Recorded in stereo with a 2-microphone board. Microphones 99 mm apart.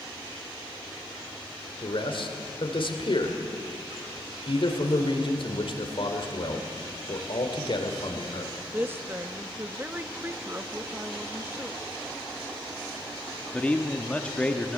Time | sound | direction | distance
1.8 | a man speaking | 60° left (ahead or behind) | 2 m
8.7 | a woman speaking | 20° right (ahead or behind) | 0.7 m
13.5 | a man speaking | 10° left (ahead or behind) | 1.0 m